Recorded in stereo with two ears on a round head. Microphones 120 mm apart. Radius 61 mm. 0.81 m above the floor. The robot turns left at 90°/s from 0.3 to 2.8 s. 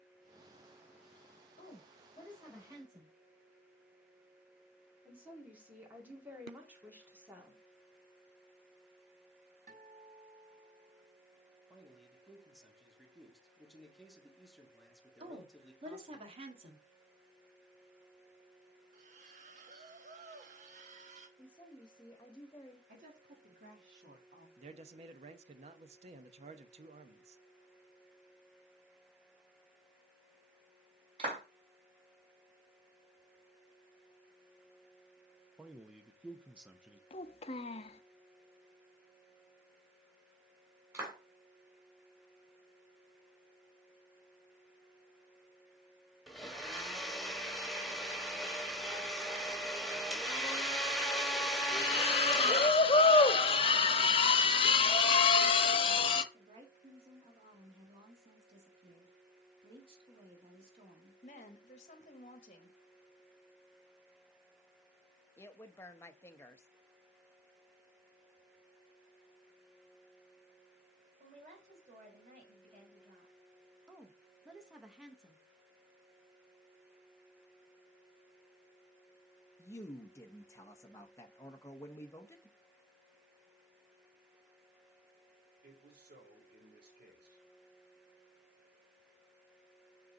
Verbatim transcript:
Oh, let us have a hansom. And some, you see, I do very much wish to sell. Finally, the food consumption is reduced, which in the case of the eastern plants with their oh, relatively costly... let us have a hansom. And some, you see, I do very... I just cut the grass short. Oh. Their decimated ranks could not withstand the charge of two armies. Finally, the fuel consumption is... Opa. It would burn my fingers. When we left his door, the night had begun to drop. Oh, let us have a hansom. You didn't tell us about that article when we voted. It was so in this case.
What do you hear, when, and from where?
1.6 s a woman speaking: 80° left, 4 m; by 3.1 s 30° right, 4 m
5.0 s a woman speaking: 15° right (ahead or behind), 2.5 m
9.7 s a guitar: 55° right (ahead or behind), 5.5 m
11.7 s a man speaking: 5° left (ahead or behind), 1.8 m
15.2 s a woman speaking: 45° right (ahead or behind), 1.7 m
18.9 s a splash: 60° right (ahead or behind), 1.1 m
21.4 s a woman speaking: 20° left (ahead or behind), 1.1 m
22.9 s a woman speaking: 60° right (ahead or behind), 2 m
24.6 s a man speaking: 50° right (ahead or behind), 0.8 m
31.2 s a clap: 45° right (ahead or behind), 3 m
35.6 s a man speaking: 5° right (ahead or behind), 0.5 m
37.1 s a child speaking: 40° left (ahead or behind), 0.6 m
40.9 s a clap: 20° right (ahead or behind), 3.5 m
46.3 s a blender: centre (ahead or behind), 1.7 m
51.7 s a splash: 40° left (ahead or behind), 0.6 m
56.3 s a woman speaking: 40° right (ahead or behind), 1.9 m
61.2 s a woman speaking: 50° left (ahead or behind), 1.4 m
65.4 s a woman speaking: 20° left (ahead or behind), 0.7 m
71.2 s a woman speaking: 50° right (ahead or behind), 4.5 m
73.9 s a woman speaking: 5° right (ahead or behind), 1.0 m
79.6 s a man speaking: 20° left (ahead or behind), 0.7 m
85.6 s a man speaking: 70° right (ahead or behind), 3 m